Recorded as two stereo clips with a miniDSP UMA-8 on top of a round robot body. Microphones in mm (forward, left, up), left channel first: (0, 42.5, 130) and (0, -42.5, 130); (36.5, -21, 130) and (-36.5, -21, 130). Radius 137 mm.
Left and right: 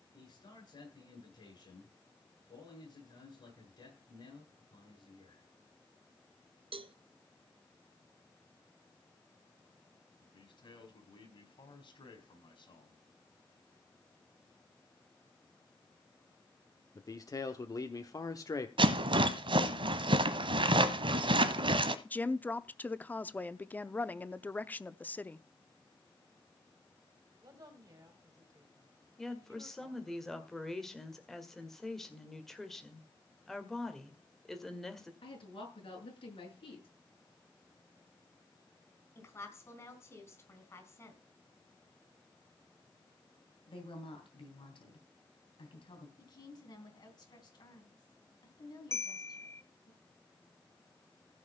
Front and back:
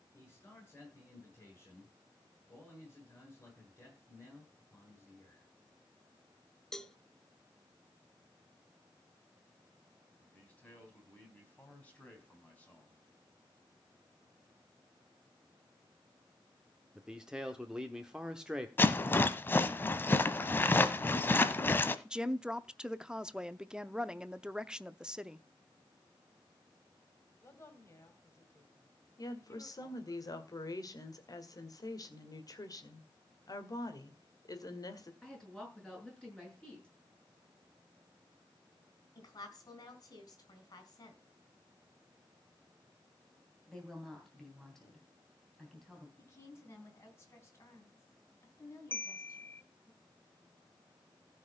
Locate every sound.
0.1 s a man speaking: 60° left, 8.5 m
6.7 s a cowbell: 85° right, 0.7 m
10.2 s a man speaking: 70° left, 4.5 m
16.9 s a man speaking: 100° left, 1.1 m
18.8 s a rattle: 65° right, 0.8 m
22.1 s a woman speaking: 120° left, 0.9 m
27.4 s a woman speaking: 50° right, 3.5 m
29.2 s a woman speaking: 5° left, 2 m
35.2 s a woman speaking: 80° left, 6 m
39.1 s a woman speaking: 30° left, 4 m
43.7 s a woman speaking: 85° left, 3 m
46.2 s a woman speaking: 50° left, 4 m
48.9 s a bell: 45° left, 0.8 m